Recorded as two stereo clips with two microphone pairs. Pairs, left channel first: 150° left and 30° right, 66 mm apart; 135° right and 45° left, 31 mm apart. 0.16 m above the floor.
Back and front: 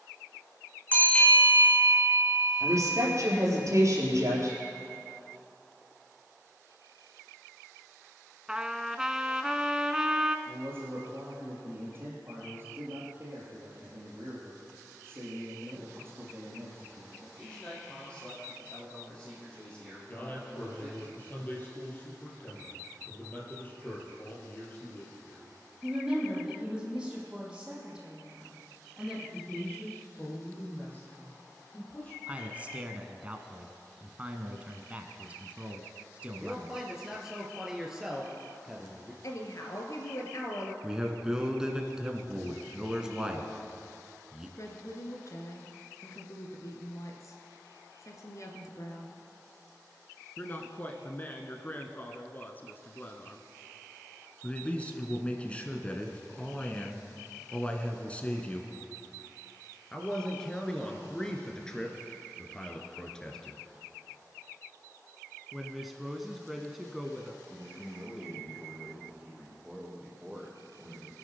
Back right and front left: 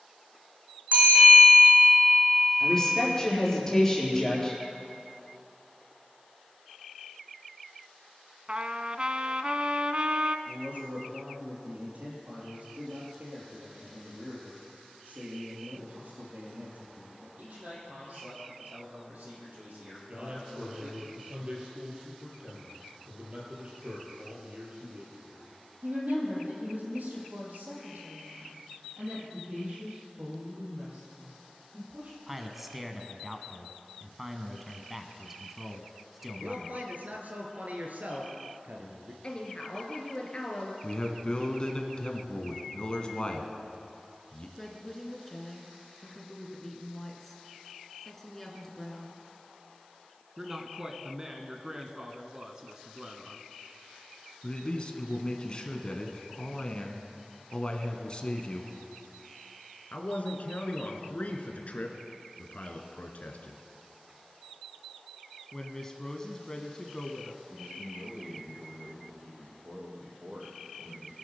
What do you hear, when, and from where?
0.9 s a bell: 80° left, 2.5 m
2.6 s a woman speaking: 60° right, 4 m
8.5 s a trumpet: 40° left, 0.5 m
10.5 s a man speaking: 20° left, 4 m
17.4 s a man speaking: 70° left, 7 m
20.1 s a man speaking: 90° left, 4 m
25.8 s a woman speaking: 45° left, 5 m
29.3 s a woman speaking: 85° left, 5.5 m
32.3 s a man speaking: 30° right, 1.1 m
36.4 s a man speaking: 50° left, 2.5 m
39.2 s a woman speaking: 170° left, 2 m
40.8 s a man speaking: 105° right, 1.7 m
44.6 s a woman speaking: 145° left, 2.5 m
50.4 s a man speaking: 105° left, 1.3 m
54.4 s a man speaking: 155° right, 1.6 m
59.9 s a man speaking: 135° right, 1.9 m
65.5 s a woman speaking: 120° right, 1.0 m
67.5 s a man speaking: 45° left, 5 m